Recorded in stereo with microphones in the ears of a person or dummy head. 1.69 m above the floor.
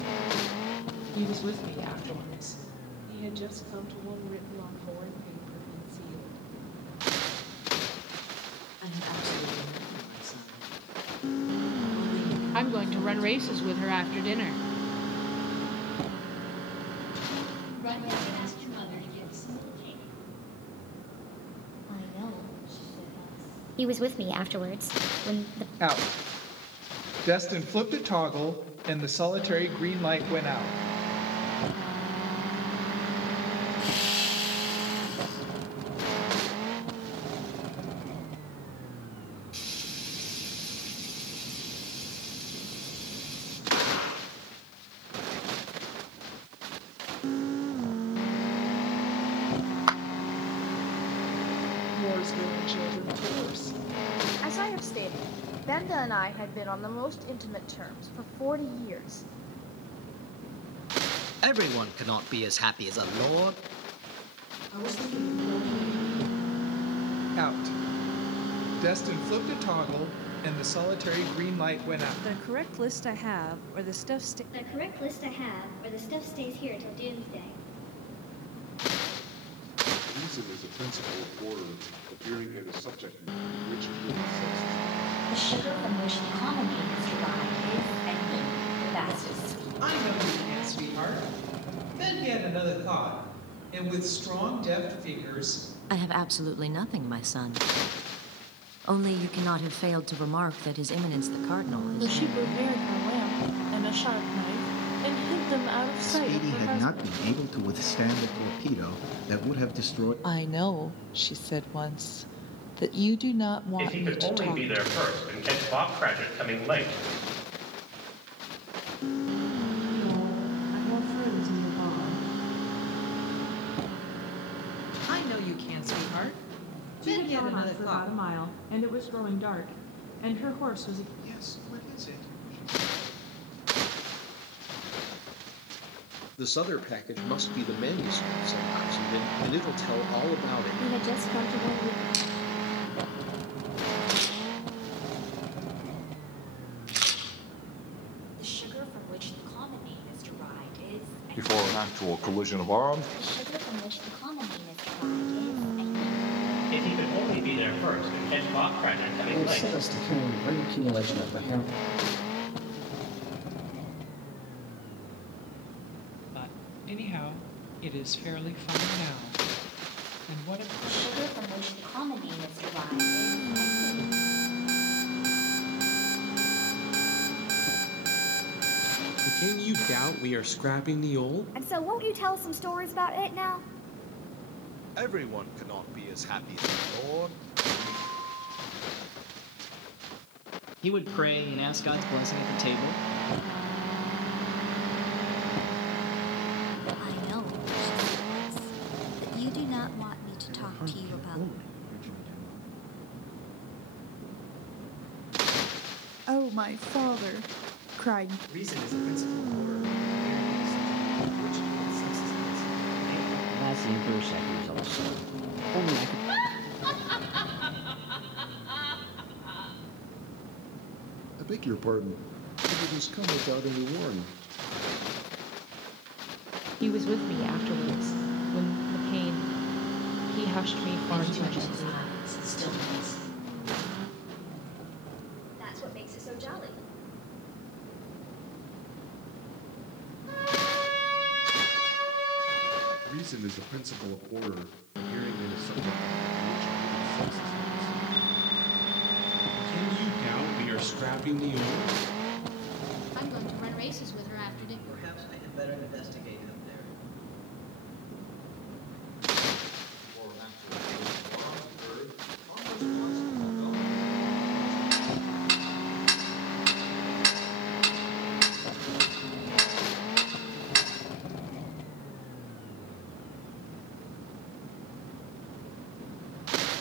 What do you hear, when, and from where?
1.1 s a woman speaking: 15° left (ahead or behind), 2 m; by 3.0 s 10° left (ahead or behind), 4 m
3.1 s a woman speaking: 30° right (ahead or behind), 4 m
8.8 s a woman speaking: 75° left (ahead or behind), 4.5 m
12.5 s a woman speaking: 5° right (ahead or behind), 1.3 m
17.8 s a woman speaking: 50° left (ahead or behind), 9.5 m
21.9 s a woman speaking: 30° left (ahead or behind), 3 m
23.8 s a woman speaking: 10° right (ahead or behind), 1.1 m
25.8 s a woman speaking: 10° right (ahead or behind), 1.9 m
33.8 s sawing: 65° left (ahead or behind), 3.5 m
39.5 s frying: 5° left (ahead or behind), 4.5 m
43.7 s a gunshot: 90° left, 1.2 m
49.9 s a clap: 25° right (ahead or behind), 0.5 m
51.9 s a woman speaking: 25° left (ahead or behind), 2.0 m
54.4 s a woman speaking: 15° left (ahead or behind), 0.7 m
61.4 s a man speaking: 75° right (ahead or behind), 0.6 m
64.7 s a woman speaking: 25° left (ahead or behind), 7.5 m
67.4 s a woman speaking: 55° right (ahead or behind), 1.2 m
72.2 s a woman speaking: 60° right (ahead or behind), 0.6 m
74.5 s a woman speaking: 50° left (ahead or behind), 5 m
80.1 s a man speaking: 20° right (ahead or behind), 4 m
85.3 s a woman speaking: 5° right (ahead or behind), 9 m
89.8 s a woman speaking: 55° right (ahead or behind), 10 m
95.9 s a woman speaking: 75° right (ahead or behind), 0.7 m
102.0 s a woman speaking: 35° right (ahead or behind), 1.1 m
106.1 s a man speaking: 85° left, 0.7 m
110.2 s a woman speaking: 25° left (ahead or behind), 0.5 m
113.8 s a man speaking: 5° right (ahead or behind), 8 m
119.9 s a woman speaking: 85° right, 6 m
125.1 s a woman speaking: 60° left (ahead or behind), 1.2 m
127.0 s a woman speaking: 75° left (ahead or behind), 1.2 m
131.2 s a man speaking: 90° left, 2.5 m
136.4 s a man speaking: 50° left (ahead or behind), 1.0 m
140.8 s a woman speaking: 30° left (ahead or behind), 2 m
142.1 s a camera shutter: 60° right (ahead or behind), 2.5 m
148.4 s a woman speaking: 80° right, 5 m
151.4 s a man speaking: 15° left (ahead or behind), 1.1 m
153.2 s a woman speaking: 30° left (ahead or behind), 5 m
156.7 s a man speaking: 35° left (ahead or behind), 7.5 m
159.3 s a man speaking: 25° left (ahead or behind), 3.5 m
166.3 s a woman speaking: 45° left (ahead or behind), 1.0 m
170.8 s a woman speaking: 15° right (ahead or behind), 4.5 m
173.0 s an alarm clock: 60° right (ahead or behind), 1.9 m
179.2 s a man speaking: 50° left (ahead or behind), 0.8 m
181.6 s a woman speaking: 15° left (ahead or behind), 1.0 m
185.0 s a man speaking: 55° right (ahead or behind), 0.7 m
187.8 s a guitar: 30° right (ahead or behind), 7.5 m
190.8 s a man speaking: 75° left (ahead or behind), 0.6 m
197.0 s a woman speaking: 70° left (ahead or behind), 0.9 m
200.5 s a man speaking: 70° right (ahead or behind), 1.2 m
206.3 s a woman speaking: 60° right (ahead or behind), 0.5 m
208.5 s a man speaking: 65° right (ahead or behind), 6 m
213.5 s a man speaking: 35° right (ahead or behind), 0.6 m
216.3 s a giggle: 20° left (ahead or behind), 6 m
221.4 s a man speaking: 65° right (ahead or behind), 1.2 m
226.8 s a woman speaking: centre (ahead or behind), 0.8 m
231.1 s a woman speaking: 40° left (ahead or behind), 10 m
235.6 s a woman speaking: 5° right (ahead or behind), 6.5 m
240.3 s a trumpet: 30° right (ahead or behind), 7 m
243.1 s a man speaking: 65° right (ahead or behind), 1.7 m
248.1 s an alarm: 15° left (ahead or behind), 4 m
249.6 s a man speaking: 45° right (ahead or behind), 2.5 m
253.2 s a woman speaking: 70° left (ahead or behind), 1.6 m
254.9 s a man speaking: 70° right (ahead or behind), 9.5 m
260.0 s a man speaking: 75° left (ahead or behind), 6.5 m
264.9 s ticking: 65° right (ahead or behind), 2.5 m